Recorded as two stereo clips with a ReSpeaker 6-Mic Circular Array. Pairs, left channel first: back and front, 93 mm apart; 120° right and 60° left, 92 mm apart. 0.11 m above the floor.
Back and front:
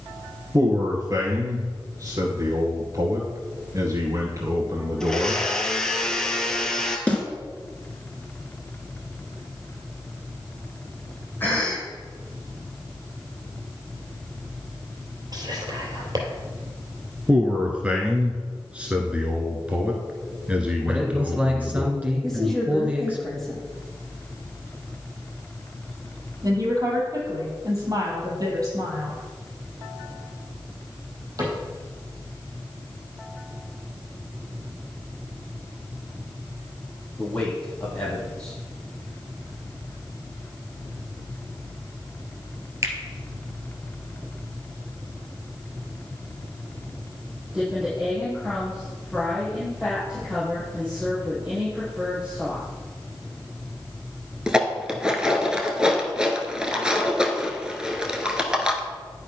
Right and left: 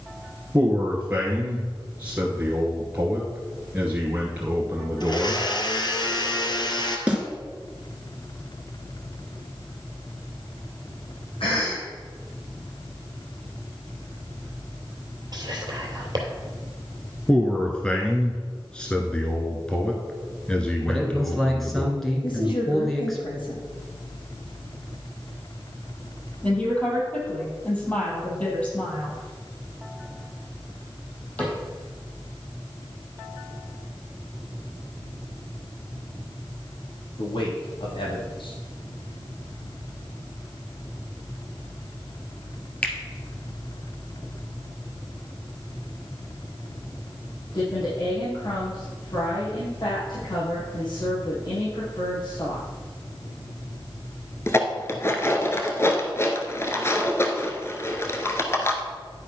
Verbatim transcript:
"Poor thing," said the old poet as he went to open the door. "Poor thing," said the old poet as he went to open the door. But it was like some deep and holy expression. Then he recovered quickly and smiled a bitter smile. The weight of evidence. Dip into egg and crumbs, fry in fat to cover, and serve with any preferred sauce.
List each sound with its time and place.
0.5 s a man speaking: 5° right, 2 m
5.0 s a blender: 100° right, 1.2 m
7.1 s a snare drum: 120° left, 1.9 m
11.4 s a cough: 115° right, 4.5 m
15.3 s whispering: 30° left, 2.5 m
17.3 s a man speaking: 60° right, 1.2 m
20.9 s a man speaking: 35° right, 1.8 m
22.2 s a woman speaking: 95° right, 3.5 m
26.4 s a woman speaking: 45° right, 3.5 m
31.4 s a cupboard door: 50° right, 3.5 m
37.2 s a man speaking: 105° right, 3.5 m
42.8 s a finger snap: 45° right, 1.8 m
47.5 s a woman speaking: 80° right, 3.5 m
54.5 s dishes clattering: 80° right, 1.0 m